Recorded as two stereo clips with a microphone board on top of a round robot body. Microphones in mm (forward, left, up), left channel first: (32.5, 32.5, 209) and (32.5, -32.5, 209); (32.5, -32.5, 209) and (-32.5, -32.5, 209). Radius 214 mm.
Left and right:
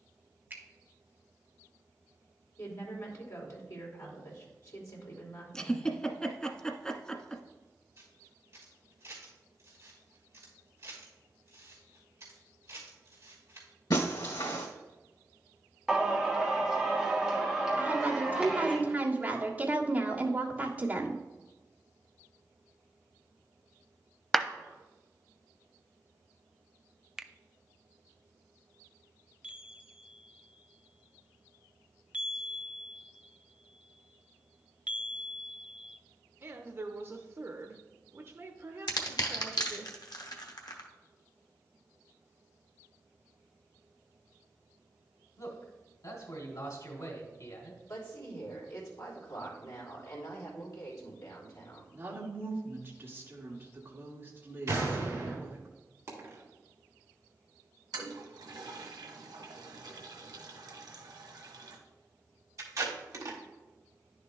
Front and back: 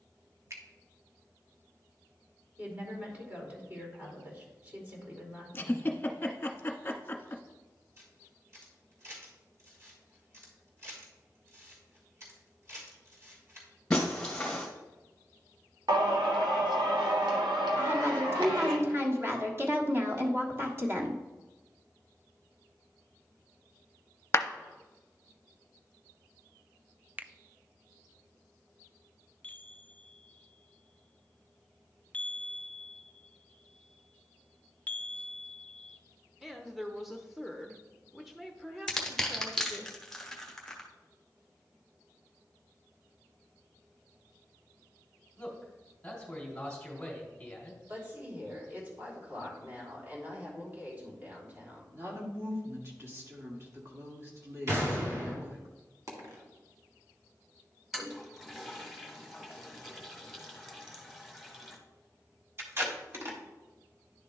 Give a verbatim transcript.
She had never meant to go to Fyodor Pavlovich. She had simply been laughing at him. ten thousand times rather get out now and walk back to them. And there was a third, which may perhaps describe the... Look, that's where you lost your way, he added. But see here, it's five o'clock now, and I have an engagement downtown. Not a movement disturbed the closed lids of the newspaper.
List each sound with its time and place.
0.5 s a finger snap: 145° right, 1.6 m
2.6 s a woman speaking: 120° left, 2.5 m
5.5 s a giggle: 25° left, 1.3 m
8.0 s a camera shutter: 135° right, 4 m
13.9 s breaking glass: 80° left, 1.9 m
15.9 s singing: 175° right, 1.0 m
17.8 s a woman speaking: 145° right, 1.7 m
24.3 s a clap: 5° left, 0.8 m
27.2 s a finger snap: 160° right, 0.6 m
29.4 s a chime: 40° right, 0.9 m
36.4 s a woman speaking: 95° right, 0.9 m
38.9 s crushing: 85° left, 1.1 m
45.4 s a man speaking: 75° left, 3 m
47.9 s a woman speaking: 120° left, 3.5 m
51.9 s a woman speaking: 140° right, 1.8 m
54.7 s an explosion: 140° right, 3 m
56.1 s a dropped coin: 140° right, 1.7 m
57.9 s a toilet flushing: 95° right, 1.3 m
62.6 s tape being pulled: 130° right, 1.5 m